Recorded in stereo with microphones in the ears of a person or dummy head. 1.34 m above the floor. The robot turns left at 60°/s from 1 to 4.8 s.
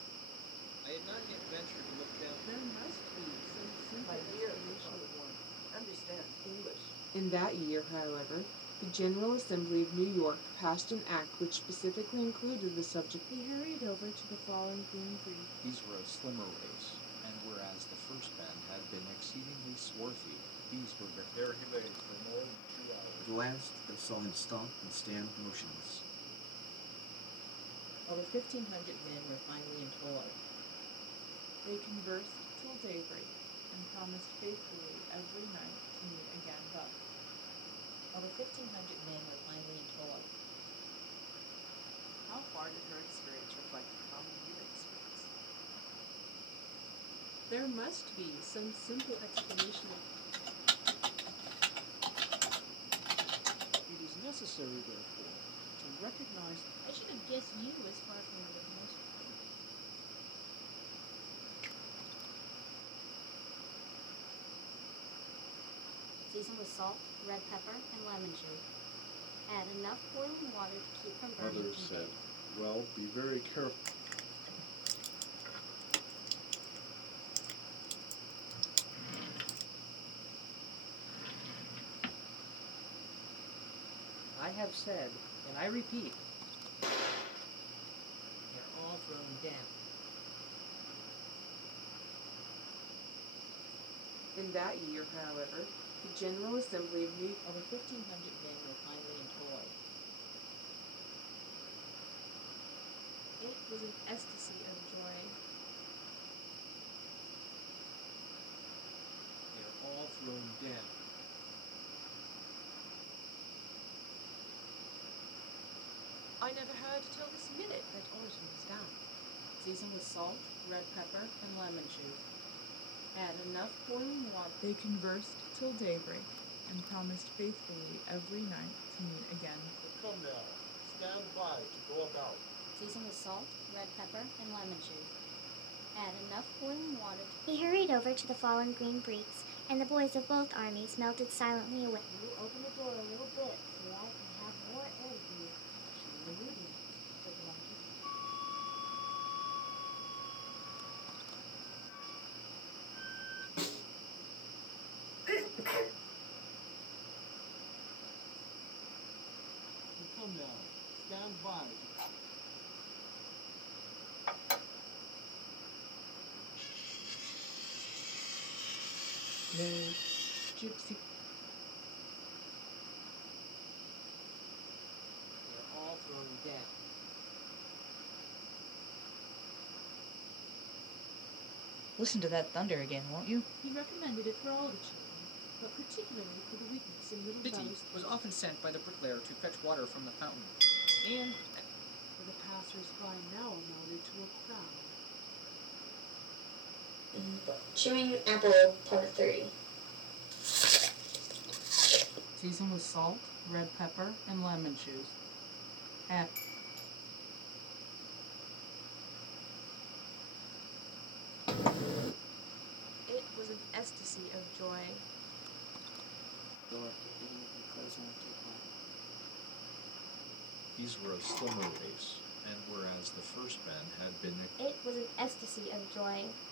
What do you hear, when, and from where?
0.8 s a man speaking: 30° right, 0.9 m; by 2.4 s 115° right, 0.9 m
2.5 s a woman speaking: 135° right, 1.8 m; by 5.0 s 85° left, 1.8 m
4.0 s a woman speaking: 140° right, 1.4 m; by 6.9 s 175° left, 1.4 m
7.1 s a woman speaking: 25° left (ahead or behind), 0.5 m
13.3 s a woman speaking: 55° left (ahead or behind), 1.3 m
15.6 s a man speaking: 15° right (ahead or behind), 0.7 m
21.3 s a man speaking: 70° left (ahead or behind), 1.2 m
23.2 s a man speaking: 85° left, 2 m
28.1 s a woman speaking: 60° left (ahead or behind), 1.5 m
31.6 s a woman speaking: 30° right (ahead or behind), 0.7 m
38.1 s a woman speaking: 40° right (ahead or behind), 1.3 m
42.3 s a man speaking: 5° right (ahead or behind), 1.2 m
47.5 s a woman speaking: 80° left, 1.6 m
49.0 s typing on a keyboard: 20° right (ahead or behind), 0.8 m
53.9 s a man speaking: 20° right (ahead or behind), 0.6 m
56.8 s a woman speaking: 65° left (ahead or behind), 1.6 m
61.6 s a finger snap: centre (ahead or behind), 1.2 m
66.3 s a woman speaking: 60° right (ahead or behind), 1.1 m
71.4 s a man speaking: 30° left (ahead or behind), 0.7 m
73.8 s crushing: 70° right (ahead or behind), 0.6 m
78.9 s a drawer: 55° left (ahead or behind), 0.7 m
84.4 s a man speaking: 45° left (ahead or behind), 0.9 m
86.8 s an explosion: 50° left (ahead or behind), 1.0 m
88.5 s a man speaking: 65° left (ahead or behind), 1.2 m
94.4 s a woman speaking: centre (ahead or behind), 1.1 m
97.5 s a woman speaking: 30° left (ahead or behind), 0.7 m
103.4 s a woman speaking: 75° left (ahead or behind), 1.4 m
109.5 s a man speaking: 80° left, 1.8 m
116.4 s a woman speaking: 70° right (ahead or behind), 0.6 m
119.6 s a woman speaking: 75° left (ahead or behind), 1.6 m
124.6 s a woman speaking: 70° left (ahead or behind), 0.6 m
129.8 s a man speaking: 80° left, 2.0 m
132.8 s a woman speaking: 20° right (ahead or behind), 0.6 m
137.5 s a woman speaking: 50° right (ahead or behind), 0.6 m
142.1 s a woman speaking: 25° left (ahead or behind), 1.5 m
148.0 s a flute: 45° left (ahead or behind), 1.8 m
153.6 s a snare drum: 70° left (ahead or behind), 1.5 m
155.3 s a sneeze: 75° left (ahead or behind), 1.6 m
160.0 s a man speaking: 10° left (ahead or behind), 1.2 m
162.0 s cutlery clinking: 75° left (ahead or behind), 2 m
166.6 s cutlery clinking: 50° left (ahead or behind), 0.9 m
169.5 s a woman speaking: 40° left (ahead or behind), 1.0 m
175.5 s a man speaking: 20° right (ahead or behind), 1.1 m
182.0 s a woman speaking: centre (ahead or behind), 0.7 m
183.6 s a woman speaking: 75° left (ahead or behind), 1.2 m
187.4 s a man speaking: 80° left, 0.7 m
190.6 s a bell: 40° left (ahead or behind), 1.5 m
192.2 s a woman speaking: 85° left, 2 m
197.1 s chewing: 30° right (ahead or behind), 0.6 m
202.4 s a woman speaking: 50° right (ahead or behind), 1.3 m
206.3 s a chime: 35° right (ahead or behind), 1.3 m
211.5 s a sliding door: 25° left (ahead or behind), 0.6 m
213.1 s a woman speaking: 65° right (ahead or behind), 0.6 m
216.7 s a microwave: 75° left (ahead or behind), 1.6 m
220.8 s a man speaking: 80° left, 1.5 m
224.6 s a woman speaking: 30° left (ahead or behind), 2 m